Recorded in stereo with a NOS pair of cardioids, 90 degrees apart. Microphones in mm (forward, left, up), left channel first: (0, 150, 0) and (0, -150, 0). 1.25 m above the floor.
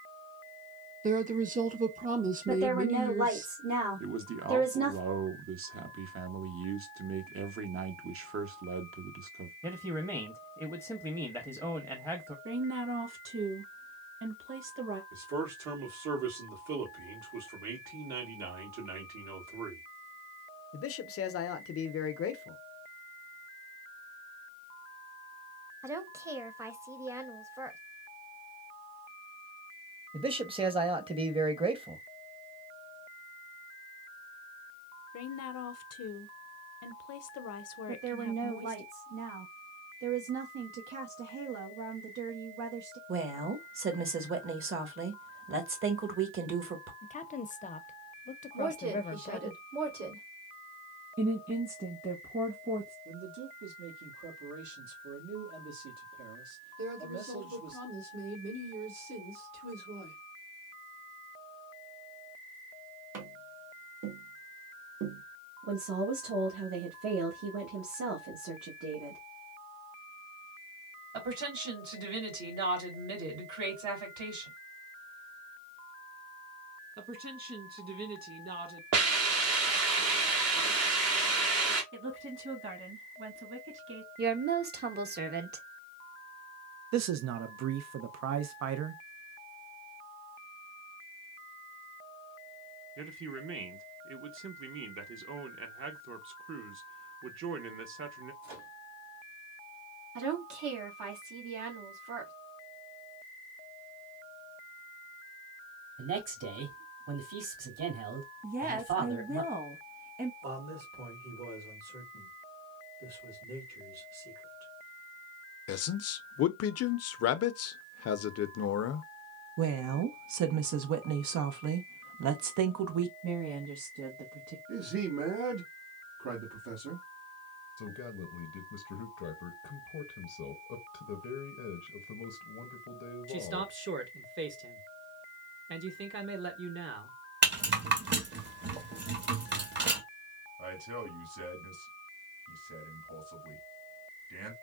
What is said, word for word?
They are the result of a promise but made there were many no years... lights now. It was the there awful no... glow this happy family used to make every night which first led to the discovery. Yet if he remained, it would simply mean that his own and Hagthor... Bring that off too, and place the right... His first term of service in the Philippines was from eighteen ninety-nine to nineteen oh three. The bishop says I ought to be very grateful. I don't care if I see the animals first. The bishop says I ought to be very grateful. Bring that off too, and place the rice where but it there were no moist. Lights now. There is nothing to cast a halo round the dirty weather stick. Well, said Missus Whitney softly, let's think what we can do for... The captain stopped, looked across Morton, the river, he shouted. Morton. In an instant there poured forth... When the Duke was making preparations for a new embassy to Paris, there are the a result of a was... promise made many years since to his wife. When Saul was told how they had failed, he went himself in search of David. A pretension to divinity not admitted creates affectation. A pretension to divinity not admitted... It looked into a garden, whence a wicket gate... Your most humble servant. This is not a brief for the prize fighter. Yet if he remained, it would simply mean that his own and Hagthorpe's crews would join in the Saturn... I don't care if I see the animals first. The next day, when the feast was again held, yes, my father... I will. And on this point he was uncertain. This was nature's secret. Pheasants? Wood pigeons? Rabbits? hazarded Nora. Well, said Missus Whitney softly, let's think what we... Mary understood the particular... Is he mad? Cried the professor. So gallantly did Mister Hoopdriver comport himself up to the very edge of the most wonderful day of all. She stopped short and faced him. And you think I may let you now? I tell you, Sadness, he said impulsively. Dan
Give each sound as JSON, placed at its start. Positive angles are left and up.
{"t": 1.0, "sound": "a woman speaking", "azimuth_deg": -25, "distance_m": 0.6}
{"t": 2.5, "sound": "a woman speaking", "azimuth_deg": -65, "distance_m": 1.7}
{"t": 4.0, "sound": "a man speaking", "azimuth_deg": -45, "distance_m": 0.9}
{"t": 9.6, "sound": "a man speaking", "azimuth_deg": -10, "distance_m": 0.8}
{"t": 12.4, "sound": "a woman speaking", "azimuth_deg": -40, "distance_m": 1.3}
{"t": 15.1, "sound": "a man speaking", "azimuth_deg": -65, "distance_m": 1.9}
{"t": 20.7, "sound": "a man speaking", "azimuth_deg": 50, "distance_m": 0.5}
{"t": 25.8, "sound": "a woman speaking", "azimuth_deg": -10, "distance_m": 0.7}
{"t": 30.1, "sound": "a man speaking", "azimuth_deg": -15, "distance_m": 0.9}
{"t": 35.1, "sound": "a woman speaking", "azimuth_deg": 55, "distance_m": 0.6}
{"t": 37.9, "sound": "a woman speaking", "azimuth_deg": -70, "distance_m": 0.9}
{"t": 43.1, "sound": "a woman speaking", "azimuth_deg": -40, "distance_m": 1.3}
{"t": 47.0, "sound": "a woman speaking", "azimuth_deg": 25, "distance_m": 0.6}
{"t": 48.5, "sound": "a woman speaking", "azimuth_deg": -65, "distance_m": 1.8}
{"t": 51.2, "sound": "a woman speaking", "azimuth_deg": -30, "distance_m": 1.2}
{"t": 53.0, "sound": "a man speaking", "azimuth_deg": -65, "distance_m": 1.4}
{"t": 56.8, "sound": "a woman speaking", "azimuth_deg": -65, "distance_m": 1.9}
{"t": 63.1, "sound": "tapping", "azimuth_deg": -55, "distance_m": 1.5}
{"t": 65.6, "sound": "a woman speaking", "azimuth_deg": -55, "distance_m": 1.3}
{"t": 71.1, "sound": "a woman speaking", "azimuth_deg": -70, "distance_m": 2.5}
{"t": 77.0, "sound": "a woman speaking", "azimuth_deg": -30, "distance_m": 1.5}
{"t": 78.9, "sound": "a hiss", "azimuth_deg": -55, "distance_m": 1.2}
{"t": 81.9, "sound": "a woman speaking", "azimuth_deg": -40, "distance_m": 1.7}
{"t": 84.2, "sound": "a woman speaking", "azimuth_deg": -35, "distance_m": 0.8}
{"t": 86.9, "sound": "a man speaking", "azimuth_deg": -60, "distance_m": 0.5}
{"t": 93.0, "sound": "a man speaking", "azimuth_deg": -40, "distance_m": 0.9}
{"t": 98.4, "sound": "a microwave", "azimuth_deg": -60, "distance_m": 1.6}
{"t": 100.2, "sound": "a woman speaking", "azimuth_deg": -65, "distance_m": 1.5}
{"t": 106.0, "sound": "a man speaking", "azimuth_deg": -50, "distance_m": 2.5}
{"t": 108.4, "sound": "a woman speaking", "azimuth_deg": -25, "distance_m": 1.2}
{"t": 110.4, "sound": "a man speaking", "azimuth_deg": -55, "distance_m": 1.9}
{"t": 115.7, "sound": "a man speaking", "azimuth_deg": 55, "distance_m": 0.5}
{"t": 119.6, "sound": "a woman speaking", "azimuth_deg": -65, "distance_m": 0.6}
{"t": 123.2, "sound": "a woman speaking", "azimuth_deg": -70, "distance_m": 1.0}
{"t": 124.7, "sound": "a man speaking", "azimuth_deg": -60, "distance_m": 1.3}
{"t": 127.8, "sound": "a man speaking", "azimuth_deg": 70, "distance_m": 0.8}
{"t": 133.3, "sound": "a man speaking", "azimuth_deg": -40, "distance_m": 1.0}
{"t": 137.4, "sound": "a rattle", "azimuth_deg": -35, "distance_m": 1.1}
{"t": 140.6, "sound": "a man speaking", "azimuth_deg": -50, "distance_m": 2.5}